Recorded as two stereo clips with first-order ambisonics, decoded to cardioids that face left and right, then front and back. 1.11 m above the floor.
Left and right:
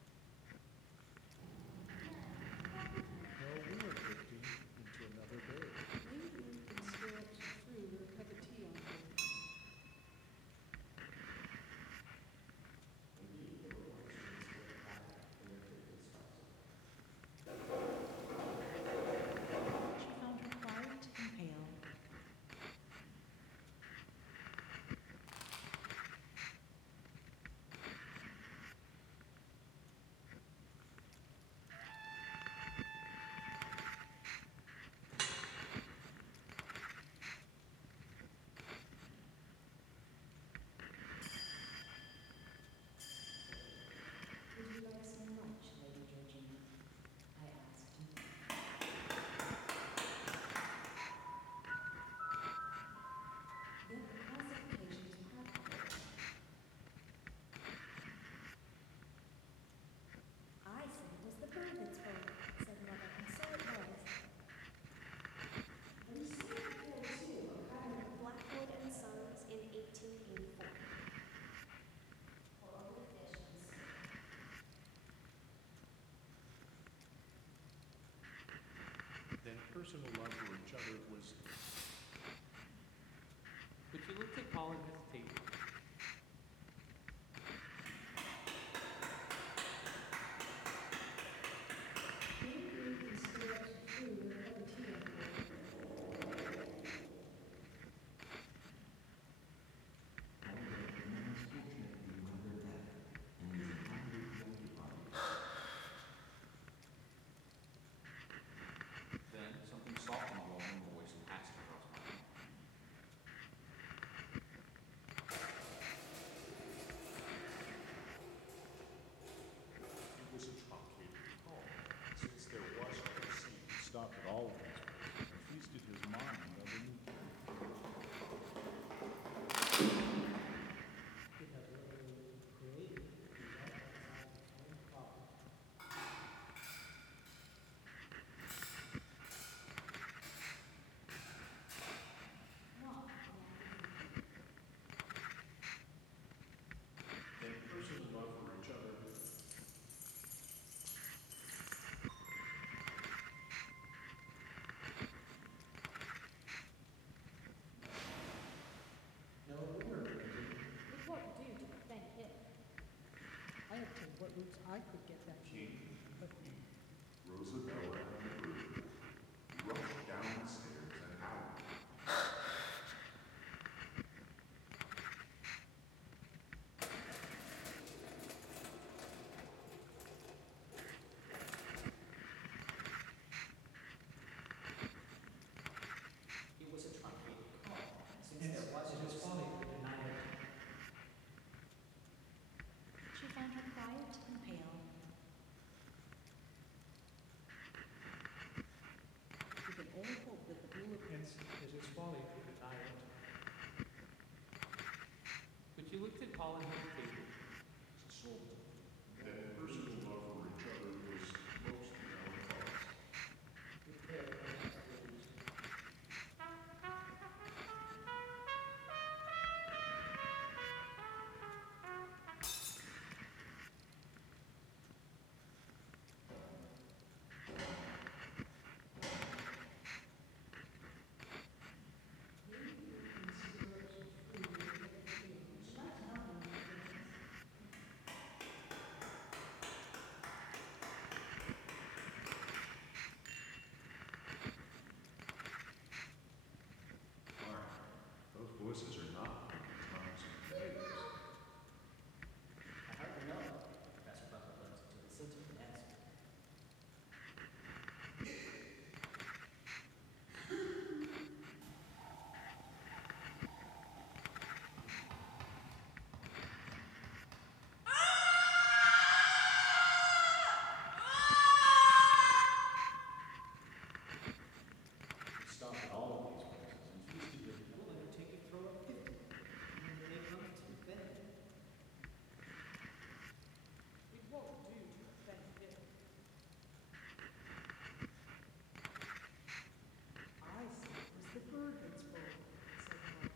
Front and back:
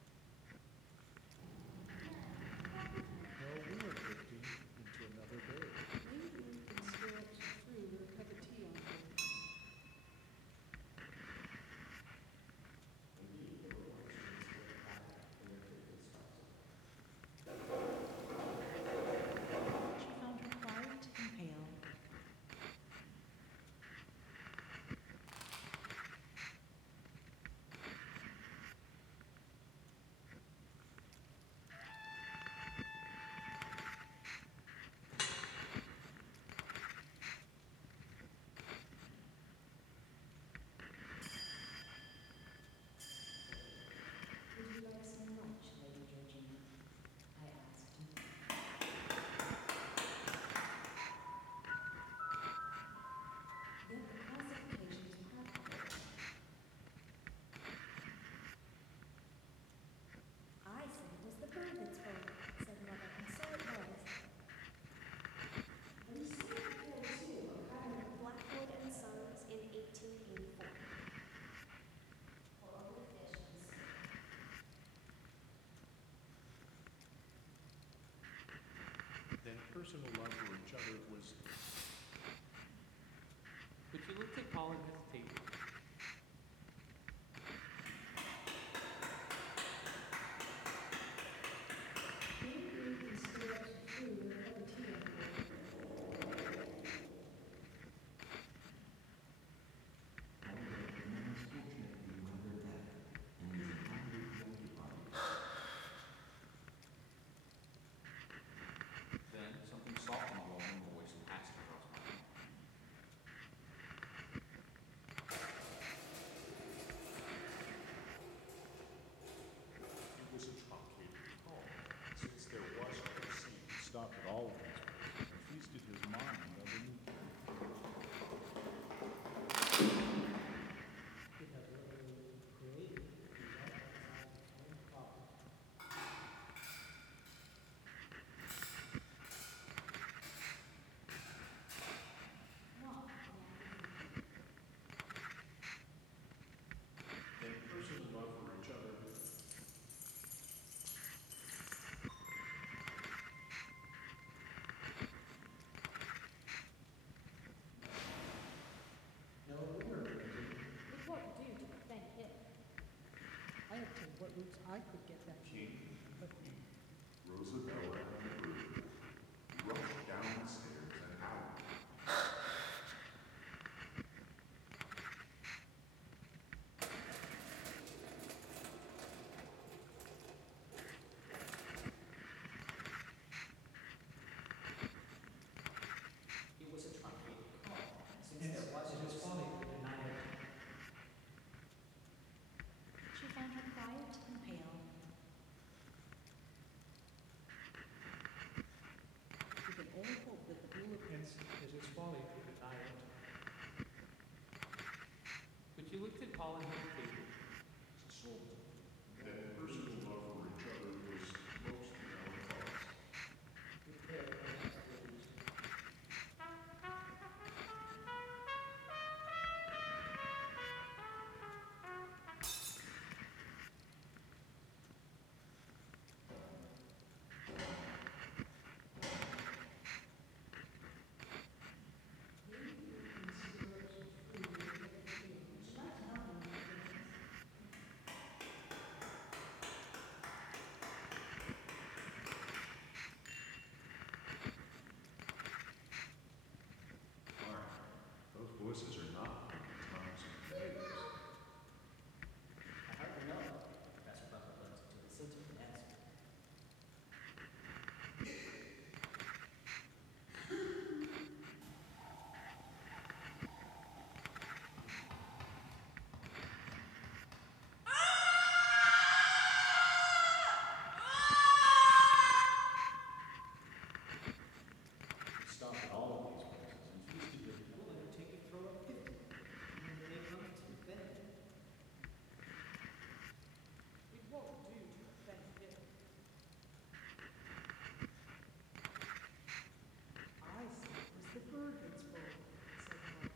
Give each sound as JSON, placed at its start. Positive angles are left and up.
{"t": 1.4, "sound": "a child speaking", "azimuth_deg": -125, "distance_m": 0.9}
{"t": 3.4, "sound": "a man speaking", "azimuth_deg": 115, "distance_m": 0.5}
{"t": 6.0, "sound": "a woman speaking", "azimuth_deg": -175, "distance_m": 0.8}
{"t": 9.2, "sound": "a bell", "azimuth_deg": -130, "distance_m": 0.6}
{"t": 13.2, "sound": "a man speaking", "azimuth_deg": -15, "distance_m": 1.9}
{"t": 17.5, "sound": "writing", "azimuth_deg": 70, "distance_m": 2.0}
{"t": 20.0, "sound": "a woman speaking", "azimuth_deg": 75, "distance_m": 0.6}
{"t": 25.3, "sound": "a pop", "azimuth_deg": 85, "distance_m": 0.8}
{"t": 31.7, "sound": "a trumpet", "azimuth_deg": -40, "distance_m": 0.7}
{"t": 35.1, "sound": "dripping", "azimuth_deg": -50, "distance_m": 0.9}
{"t": 41.2, "sound": "a bell", "azimuth_deg": 90, "distance_m": 0.6}
{"t": 44.5, "sound": "a woman speaking", "azimuth_deg": -50, "distance_m": 2.0}
{"t": 48.2, "sound": "a clap", "azimuth_deg": 5, "distance_m": 1.5}
{"t": 51.0, "sound": "a piano", "azimuth_deg": 30, "distance_m": 3.5}
{"t": 53.8, "sound": "a woman speaking", "azimuth_deg": 20, "distance_m": 1.7}
{"t": 55.9, "sound": "a door slam", "azimuth_deg": -100, "distance_m": 1.9}
{"t": 60.6, "sound": "a woman speaking", "azimuth_deg": 75, "distance_m": 1.1}
{"t": 66.1, "sound": "a woman speaking", "azimuth_deg": 80, "distance_m": 2.5}
{"t": 68.2, "sound": "a woman speaking", "azimuth_deg": -135, "distance_m": 0.9}
{"t": 72.6, "sound": "a woman speaking", "azimuth_deg": 120, "distance_m": 2.0}
{"t": 79.4, "sound": "a man speaking", "azimuth_deg": -40, "distance_m": 0.7}
{"t": 81.4, "sound": "tearing paper", "azimuth_deg": 45, "distance_m": 2.0}
{"t": 83.9, "sound": "a man speaking", "azimuth_deg": 155, "distance_m": 0.6}
{"t": 87.8, "sound": "a clap", "azimuth_deg": -50, "distance_m": 2.5}
{"t": 92.4, "sound": "a woman speaking", "azimuth_deg": 40, "distance_m": 3.5}
{"t": 95.5, "sound": "knocking", "azimuth_deg": -30, "distance_m": 3.5}
{"t": 100.4, "sound": "a man speaking", "azimuth_deg": 125, "distance_m": 1.8}
{"t": 105.1, "sound": "breathing", "azimuth_deg": 55, "distance_m": 1.1}
{"t": 109.3, "sound": "a man speaking", "azimuth_deg": -40, "distance_m": 1.1}
{"t": 115.3, "sound": "keys jangling", "azimuth_deg": 25, "distance_m": 2.5}
{"t": 120.2, "sound": "a man speaking", "azimuth_deg": 30, "distance_m": 1.2}
{"t": 123.7, "sound": "a man speaking", "azimuth_deg": 60, "distance_m": 0.6}
{"t": 127.1, "sound": "running footsteps", "azimuth_deg": 20, "distance_m": 1.5}
{"t": 129.5, "sound": "a pop", "azimuth_deg": 150, "distance_m": 0.8}
{"t": 131.4, "sound": "a man speaking", "azimuth_deg": 45, "distance_m": 1.1}
{"t": 135.8, "sound": "dishes clattering", "azimuth_deg": 35, "distance_m": 3.0}
{"t": 142.8, "sound": "a woman speaking", "azimuth_deg": 110, "distance_m": 1.4}
{"t": 147.4, "sound": "a man speaking", "azimuth_deg": 80, "distance_m": 2.0}
{"t": 149.1, "sound": "keys jangling", "azimuth_deg": 40, "distance_m": 1.1}
{"t": 152.1, "sound": "a bell", "azimuth_deg": -75, "distance_m": 3.5}
{"t": 157.7, "sound": "a whoosh", "azimuth_deg": -20, "distance_m": 1.0}
{"t": 159.4, "sound": "a man speaking", "azimuth_deg": -40, "distance_m": 2.5}
{"t": 160.9, "sound": "a woman speaking", "azimuth_deg": -15, "distance_m": 0.6}
{"t": 163.7, "sound": "a woman speaking", "azimuth_deg": 120, "distance_m": 0.5}
{"t": 165.3, "sound": "a man speaking", "azimuth_deg": 20, "distance_m": 1.7}
{"t": 172.1, "sound": "breathing", "azimuth_deg": 135, "distance_m": 0.6}
{"t": 176.8, "sound": "keys jangling", "azimuth_deg": 145, "distance_m": 0.6}
{"t": 186.6, "sound": "a man speaking", "azimuth_deg": -100, "distance_m": 1.3}
{"t": 188.4, "sound": "a man speaking", "azimuth_deg": -85, "distance_m": 2.5}
{"t": 193.1, "sound": "a woman speaking", "azimuth_deg": -100, "distance_m": 1.1}
{"t": 199.7, "sound": "a woman speaking", "azimuth_deg": -160, "distance_m": 0.6}
{"t": 201.1, "sound": "a man speaking", "azimuth_deg": 145, "distance_m": 1.1}
{"t": 205.8, "sound": "a man speaking", "azimuth_deg": -80, "distance_m": 0.9}
{"t": 207.9, "sound": "a man speaking", "azimuth_deg": -70, "distance_m": 1.4}
{"t": 209.2, "sound": "a man speaking", "azimuth_deg": -60, "distance_m": 1.9}
{"t": 213.8, "sound": "a man speaking", "azimuth_deg": -55, "distance_m": 3.0}
{"t": 216.4, "sound": "a trumpet", "azimuth_deg": -75, "distance_m": 0.7}
{"t": 222.4, "sound": "breaking glass", "azimuth_deg": 110, "distance_m": 0.9}
{"t": 226.3, "sound": "a cupboard door", "azimuth_deg": 45, "distance_m": 4.0}
{"t": 232.4, "sound": "a woman speaking", "azimuth_deg": -20, "distance_m": 4.5}
{"t": 235.6, "sound": "a woman speaking", "azimuth_deg": 45, "distance_m": 2.5}
{"t": 237.7, "sound": "a clap", "azimuth_deg": 60, "distance_m": 2.5}
{"t": 243.2, "sound": "a rattle", "azimuth_deg": -80, "distance_m": 1.0}
{"t": 247.4, "sound": "a man speaking", "azimuth_deg": 40, "distance_m": 1.2}
{"t": 250.4, "sound": "a child speaking", "azimuth_deg": -100, "distance_m": 2.0}
{"t": 252.9, "sound": "a man speaking", "azimuth_deg": -20, "distance_m": 2.0}
{"t": 258.2, "sound": "a gasp", "azimuth_deg": -55, "distance_m": 2.0}
{"t": 261.6, "sound": "a bird", "azimuth_deg": -110, "distance_m": 1.7}
{"t": 264.8, "sound": "hammering", "azimuth_deg": -70, "distance_m": 1.8}
{"t": 267.9, "sound": "a scream", "azimuth_deg": 90, "distance_m": 1.7}
{"t": 275.4, "sound": "a man speaking", "azimuth_deg": 15, "distance_m": 1.6}
{"t": 277.7, "sound": "a man speaking", "azimuth_deg": -105, "distance_m": 2.5}
{"t": 284.1, "sound": "a woman speaking", "azimuth_deg": 115, "distance_m": 1.1}
{"t": 290.4, "sound": "a woman speaking", "azimuth_deg": 85, "distance_m": 1.6}